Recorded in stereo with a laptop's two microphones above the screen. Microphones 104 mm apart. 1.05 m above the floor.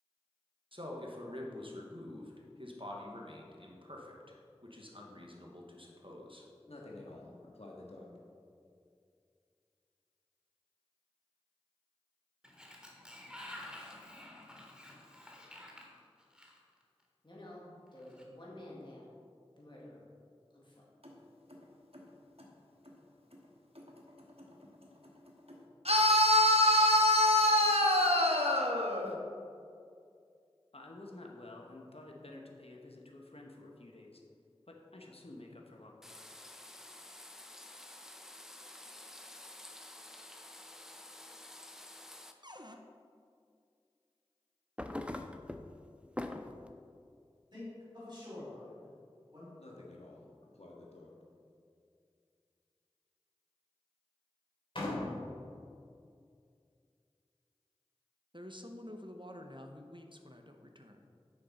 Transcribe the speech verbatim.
So, if a rib was removed, his body remained imperfect, which is unreasonable to suppose. Nothing at all, replied the dog. No, no, there was but one man there, the murderer, on foot. I was not well and thought it better to pay a visit to a friend for a few days, but I shall soon make up for lost. Think of a shoreline. One... Nothing at all, replied the dog. There is someone over the water now who weeps when I don't return.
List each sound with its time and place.
0.7 s a man speaking: 55° right (ahead or behind), 1.2 m
6.7 s a man speaking: 75° left (ahead or behind), 1.5 m
12.4 s a sliding door: 10° right (ahead or behind), 1.4 m
17.2 s a woman speaking: 50° left (ahead or behind), 1.8 m
21.0 s keys jangling: 70° right (ahead or behind), 1.2 m
25.9 s a scream: 75° right (ahead or behind), 1.3 m
30.7 s a man speaking: 70° left (ahead or behind), 0.9 m
36.0 s frying: 5° right (ahead or behind), 0.6 m
42.4 s a cupboard door: 45° right (ahead or behind), 0.6 m
44.8 s a thud: 10° right (ahead or behind), 0.5 m
47.5 s a man speaking: 45° right (ahead or behind), 3 m
49.6 s a man speaking: 85° left, 1.6 m
54.8 s a door slam: 55° left (ahead or behind), 2.5 m
58.3 s a woman speaking: 50° right (ahead or behind), 0.8 m